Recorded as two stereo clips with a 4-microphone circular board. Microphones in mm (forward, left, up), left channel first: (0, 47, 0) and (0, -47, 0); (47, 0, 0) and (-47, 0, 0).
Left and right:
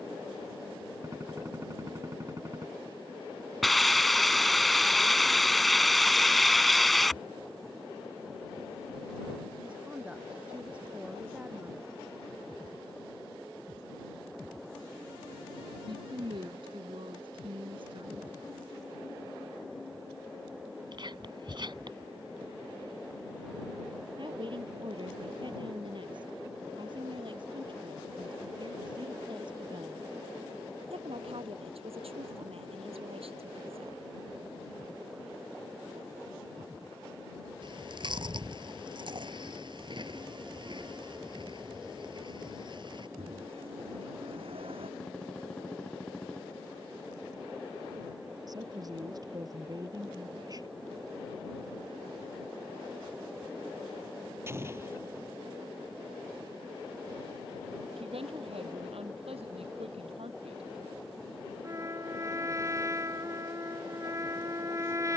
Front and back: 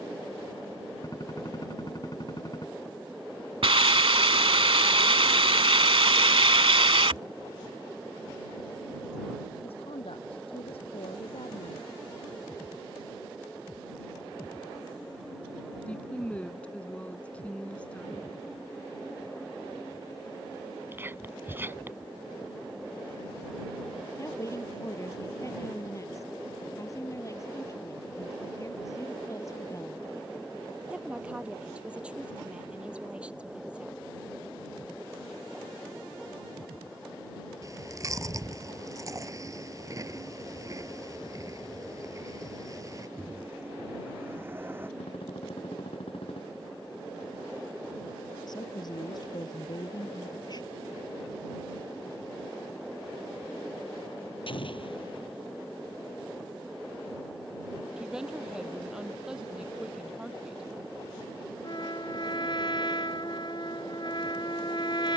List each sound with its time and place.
1.0 s a gunshot: 35° right
3.6 s a hiss: straight behind
9.6 s a woman speaking: 15° right
15.9 s a woman speaking: 75° right
20.9 s whispering: 115° right
24.1 s a woman speaking: 55° right
30.9 s a woman speaking: 100° right
37.6 s chewing: 125° right
43.2 s a microwave: 110° right
45.0 s a gunshot: 10° left
48.5 s a woman speaking: 45° right
54.5 s an explosion: 25° right
58.0 s a woman speaking: 95° right
61.6 s a trumpet: 35° right